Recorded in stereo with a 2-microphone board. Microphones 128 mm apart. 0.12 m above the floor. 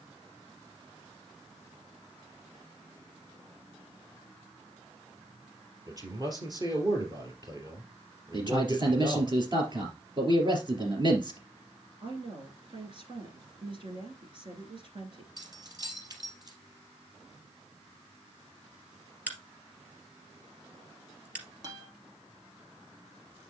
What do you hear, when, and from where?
5.9 s a man speaking: 35° right (ahead or behind), 2.5 m
8.3 s a man speaking: 40° right (ahead or behind), 3 m
12.0 s a woman speaking: 45° right (ahead or behind), 2 m
15.4 s keys jangling: 35° right (ahead or behind), 2 m
19.3 s a crack: 10° right (ahead or behind), 2.5 m
21.6 s a guitar: 30° right (ahead or behind), 2.5 m